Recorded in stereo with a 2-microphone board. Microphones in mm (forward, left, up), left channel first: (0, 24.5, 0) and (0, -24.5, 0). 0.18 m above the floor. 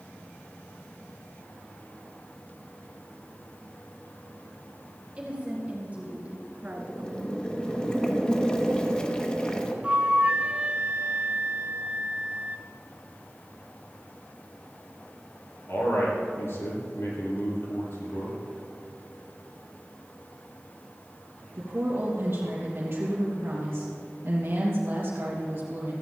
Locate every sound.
5.2 s a woman speaking: 25° right (ahead or behind), 4 m; by 7.5 s 35° right (ahead or behind), 2.0 m
6.8 s boiling: 20° left (ahead or behind), 1.4 m
9.8 s a flute: 20° right (ahead or behind), 0.8 m
15.7 s a man speaking: 60° left (ahead or behind), 5 m
21.6 s a woman speaking: 40° right (ahead or behind), 3 m